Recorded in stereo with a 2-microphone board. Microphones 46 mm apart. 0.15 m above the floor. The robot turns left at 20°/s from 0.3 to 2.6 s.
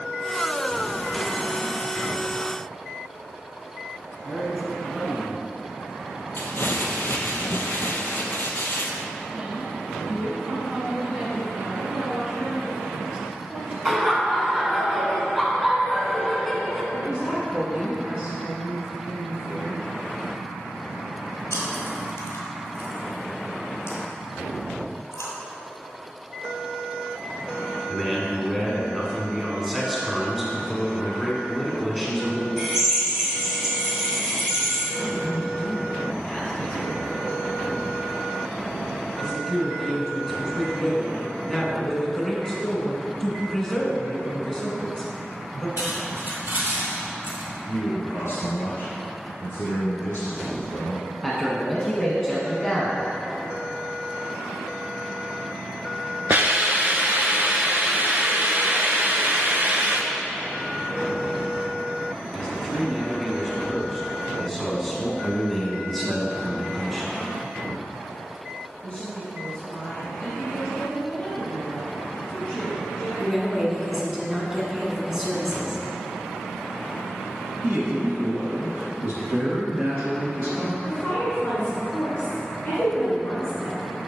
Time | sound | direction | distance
4.2 | a man speaking | 5° right (ahead or behind) | 1.4 m
6.4 | crumpling | 50° left (ahead or behind) | 0.8 m
9.3 | a woman speaking | 25° right (ahead or behind) | 1.9 m
13.8 | laughter | centre (ahead or behind) | 1.1 m
16.9 | a woman speaking | 20° right (ahead or behind) | 1.4 m
21.5 | chewing | 65° left (ahead or behind) | 1.4 m
27.9 | a man speaking | 5° right (ahead or behind) | 1.3 m
32.6 | a drill | 15° right (ahead or behind) | 1.6 m
35.0 | a man speaking | 25° left (ahead or behind) | 1.2 m
39.2 | a woman speaking | 10° left (ahead or behind) | 1.3 m
45.8 | cutlery clinking | 60° right (ahead or behind) | 1.9 m
47.7 | a man speaking | 55° left (ahead or behind) | 2 m
51.2 | a man speaking | 10° left (ahead or behind) | 1.0 m
56.3 | a hiss | 40° right (ahead or behind) | 0.6 m
62.3 | a man speaking | 10° left (ahead or behind) | 1.0 m
65.2 | a man speaking | 5° right (ahead or behind) | 1.3 m
68.8 | a woman speaking | 20° left (ahead or behind) | 1.6 m
73.2 | a woman speaking | 15° right (ahead or behind) | 1.2 m
77.6 | a man speaking | 55° right (ahead or behind) | 1.8 m
80.8 | a woman speaking | 50° left (ahead or behind) | 2.5 m